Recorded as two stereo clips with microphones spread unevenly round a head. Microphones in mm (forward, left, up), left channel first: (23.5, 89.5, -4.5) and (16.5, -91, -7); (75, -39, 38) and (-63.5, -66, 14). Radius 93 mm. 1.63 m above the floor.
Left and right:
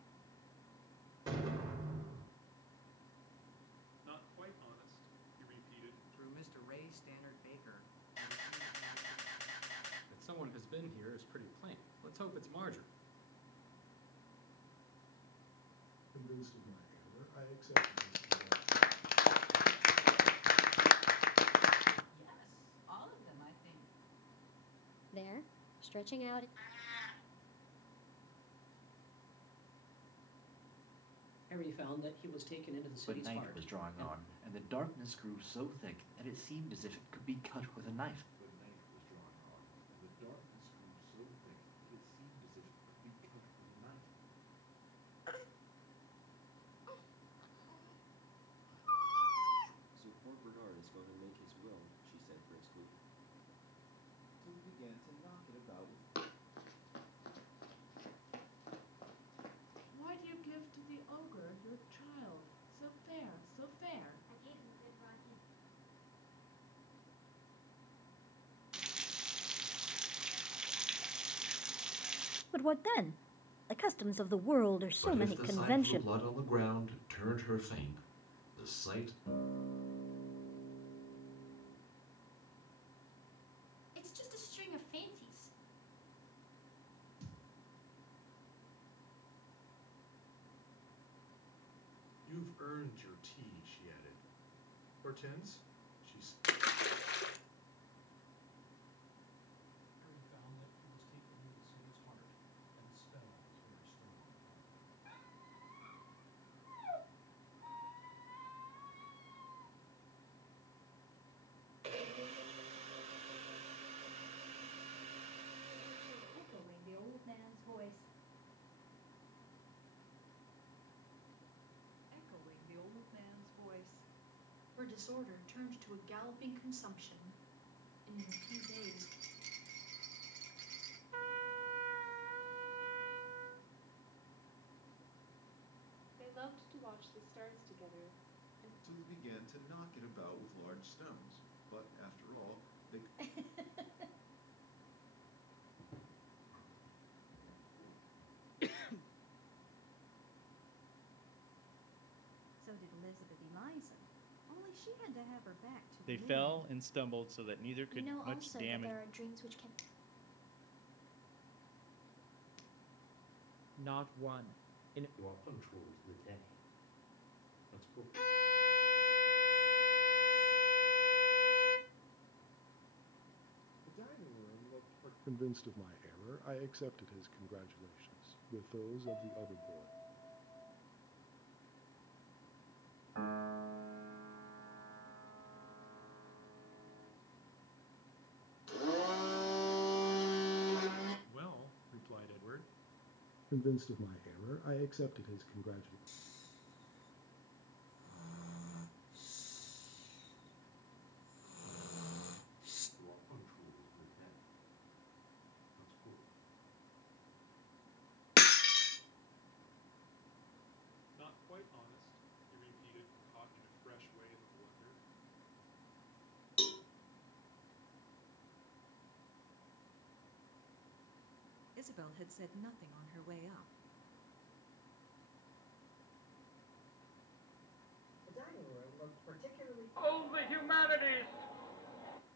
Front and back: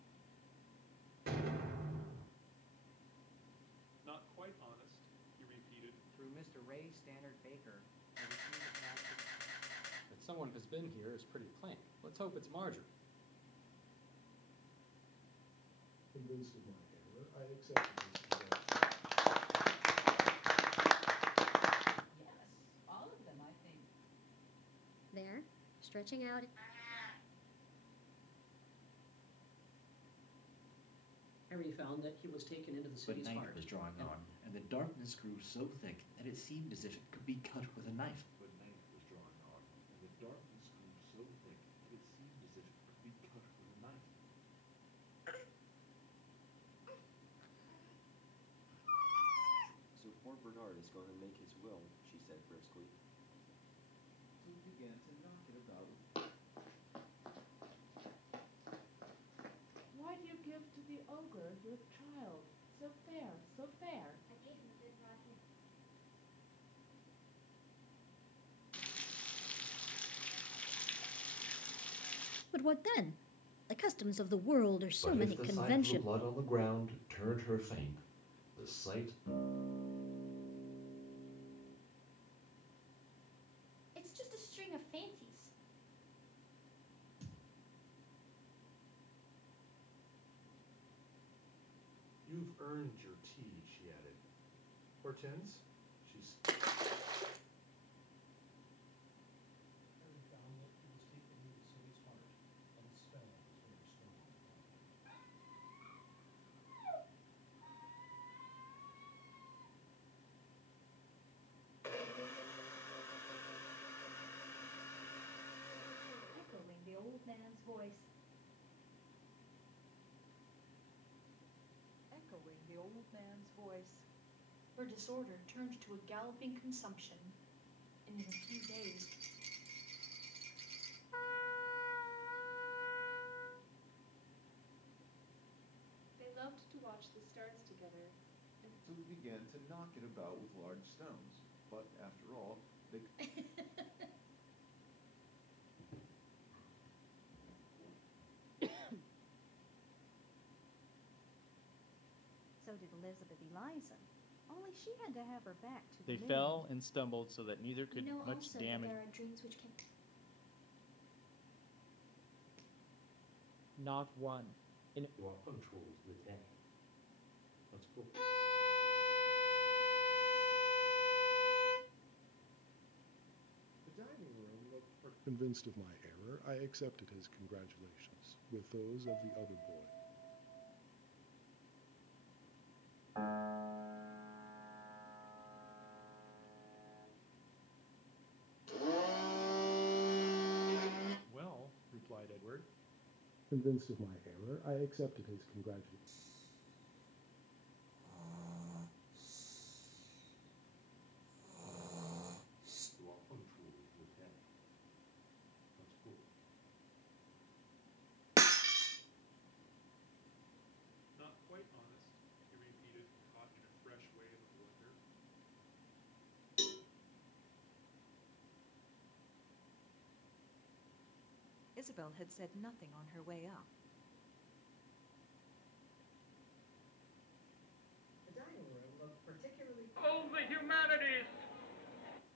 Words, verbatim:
Not quite honest, he repeated. Through Mister Ray Stannard Baker, I received an answer. That someone has been here is pretty plain. Let's hope it's Marjorie. Convinced of my error, I accepted his suggestion. Yes, all of them, I think. There, stretching out. Harry found that he was taken into the city's heart. But night was drawing on, and the darkness grew so thick that it seemed as if it could be cut with a knife. But night was drawing on, and the darkness grew so thick that it seemed as if it could be cut with a knife. So poor Bernard is going to make his will, she said briskly. So we began to knock it about with... Why do you give to the ogre your child? So fair, so fair. I didn't give nothing. But what then? The customs of the world are so many conventions. But if the sight of the blood on the ground turned her faint, the sight... It's just a string of fancies. You've earned your tea, she added. Hortense, she's... Harry found that he was taken into the city's heart, and the spell was very strong upon him. Echoing the old man's voice. Echoing the old man's voice. Her disorder turned to a galloping consumption. In a few days, they loved to watch the stars together. And so we began to knock it about with large stones. But after all, they... So did Elizabeth Eliza. Only she had to have her back to They the fell and stumbled so that neither could you know much also damage. That there are dreams which can... Not one. In your controls the day. Let's go. The dining room looked... Convinced of my error, I accepted his congratulations with those of the other boys. Convinced of my error, I accepted his congratulations. Not quite honest, he repeated, caught in a fresh wave of wonder. Isabel had said nothing on her way up. The dining room looked particularly... Oh, the humanities!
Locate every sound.
1.3 s an explosion: 165° right, 5.5 m
4.0 s a man speaking: 120° right, 4 m
6.1 s a man speaking: 95° left, 2.0 m
8.2 s a camera shutter: 35° left, 6 m
10.1 s a man speaking: 115° right, 2.5 m
16.1 s a man speaking: 75° left, 5.5 m
17.8 s a clap: 90° left, 0.7 m
22.1 s a woman speaking: 65° left, 8.5 m
25.1 s a woman speaking: 30° left, 0.8 m
26.6 s a cat meowing: 85° left, 3 m
31.5 s a man speaking: 45° left, 3 m
33.1 s a man speaking: 10° right, 3 m
38.4 s a man speaking: 135° right, 4.5 m
45.3 s a baby crying: 25° left, 0.9 m
50.0 s a man speaking: 75° right, 2.5 m
54.4 s a man speaking: 25° left, 2.5 m
56.1 s running footsteps: 65° left, 3.5 m; by 59.8 s 160° left, 4.5 m
59.9 s a woman speaking: 110° left, 3 m
64.3 s a woman speaking: 60° left, 8.5 m
68.7 s a running tap: 15° right, 0.7 m
72.5 s a woman speaking: 10° left, 0.6 m
75.0 s a man speaking: 85° left, 5.5 m
79.3 s a guitar: 30° left, 8 m
84.0 s a woman speaking: 105° left, 4 m
87.2 s a thud: 125° right, 4 m
92.3 s a man speaking: 110° left, 4 m
96.4 s a splash: 115° left, 1.2 m
100.0 s a man speaking: 70° left, 8.5 m
105.0 s a squeak: 60° left, 8.5 m
111.8 s a blender: 50° right, 1.9 m
116.3 s a woman speaking: 140° right, 3.5 m
122.1 s a woman speaking: 105° right, 3 m
124.8 s a woman speaking: 125° right, 5.5 m
128.2 s a rattle: 120° right, 3 m
131.1 s a trumpet: 45° right, 1.5 m
136.2 s a woman speaking: 175° right, 4.5 m
138.8 s a man speaking: 110° left, 3 m
143.2 s a giggle: 170° right, 1.8 m
145.8 s footsteps: 25° left, 4 m; by 148.3 s 75° left, 4 m
148.6 s a cough: 120° left, 0.6 m
152.6 s a woman speaking: 70° right, 1.1 m
156.1 s a man speaking: 45° right, 0.8 m
157.9 s a woman speaking: straight ahead, 3.5 m
159.8 s a finger snap: 110° left, 1.4 m
163.8 s a woman speaking: 110° right, 0.7 m
165.2 s a man speaking: 140° left, 3.5 m
168.1 s a violin: 60° left, 1.4 m
173.9 s a man speaking: 145° left, 1.5 m
175.3 s a man speaking: 175° right, 0.6 m
179.1 s a piano: 150° left, 3 m
183.2 s a piano: 115° right, 5.5 m
188.7 s a blender: 65° left, 8 m
191.2 s a man speaking: 95° left, 1.4 m
193.5 s a man speaking: 115° left, 0.9 m
196.1 s snoring: 115° left, 1.1 m
203.0 s a man speaking: 70° left, 7 m
208.4 s breaking glass: 115° left, 1.4 m
211.2 s a man speaking: 30° left, 4.5 m
216.6 s a cowbell: 35° left, 2.5 m
221.8 s a woman speaking: 70° right, 1.6 m
228.3 s a man speaking: 25° left, 6 m
230.0 s a shout: 20° left, 2.5 m